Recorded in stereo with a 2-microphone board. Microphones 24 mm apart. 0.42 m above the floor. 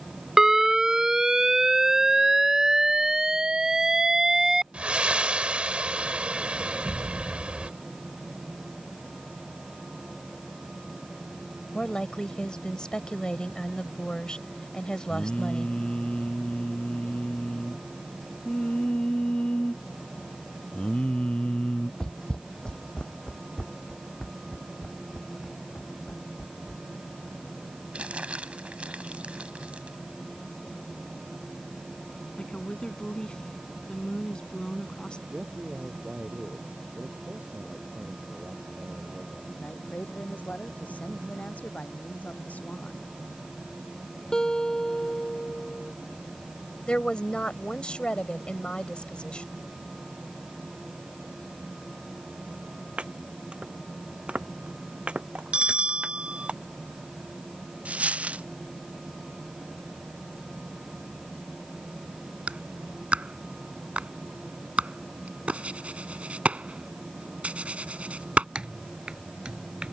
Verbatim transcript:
More likely he has been speculating on the bourse and has lost money. Like a withered leaf, the moon is blown across the... Jeffrey has no idea, but it's personal like things for a rock and I prayed in his letter to send him an answer by means of the swan. There was not one shred of it in my disposition.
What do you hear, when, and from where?
0.4 s an alarm: 20° right (ahead or behind)
4.7 s breathing: 55° right (ahead or behind)
11.7 s a woman speaking: 35° left (ahead or behind)
15.1 s singing: 50° left (ahead or behind)
22.0 s footsteps: 40° left (ahead or behind); by 26.8 s 50° left (ahead or behind)
27.9 s crumpling: 55° right (ahead or behind)
32.4 s a woman speaking: 40° left (ahead or behind)
35.3 s a man speaking: 60° right (ahead or behind)
39.5 s a man speaking: 85° left
44.3 s a guitar: 25° left (ahead or behind)
46.9 s a woman speaking: 45° left (ahead or behind)
53.0 s chopping: 55° right (ahead or behind)
55.5 s a bell: 45° right (ahead or behind)
57.9 s a dropped coin: 65° right (ahead or behind)
62.5 s a clap: 60° right (ahead or behind)
68.5 s typing on a keyboard: 45° right (ahead or behind)